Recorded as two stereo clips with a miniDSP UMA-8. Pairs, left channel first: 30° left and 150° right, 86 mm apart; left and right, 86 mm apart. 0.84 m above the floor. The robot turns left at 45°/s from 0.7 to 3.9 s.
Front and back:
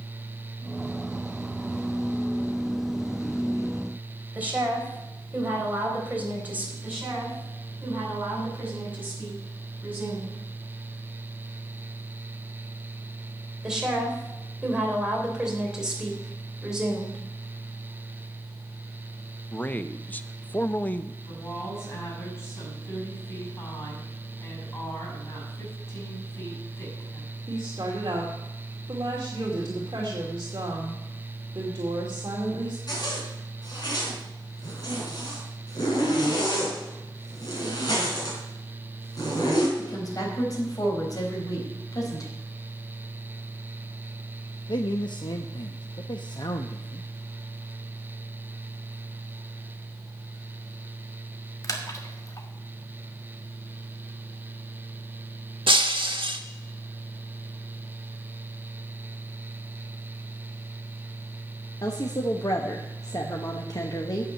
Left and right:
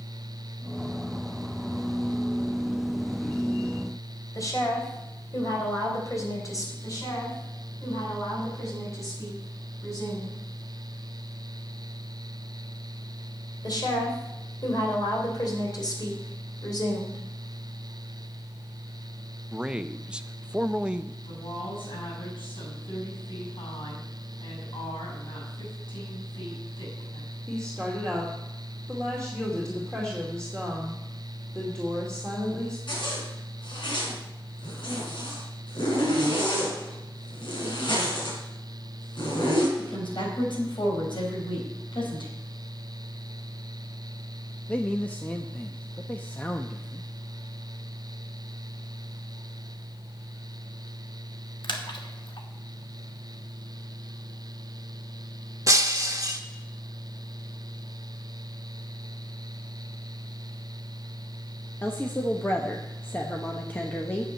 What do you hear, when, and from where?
4.3 s a woman speaking: 140° left, 4 m
6.8 s a woman speaking: 135° left, 7.5 m
13.6 s a woman speaking: 130° left, 3.5 m
19.5 s a man speaking: 20° right, 0.5 m
21.2 s a woman speaking: 90° left, 6.5 m
27.5 s a woman speaking: 165° left, 2.5 m
32.9 s a zipper: 70° left, 4.5 m
39.8 s a woman speaking: 75° left, 4 m
44.7 s a man speaking: 20° left, 0.7 m
51.6 s a splash: 75° left, 1.5 m
55.7 s breaking glass: 140° right, 0.9 m
61.8 s a woman speaking: 35° left, 1.2 m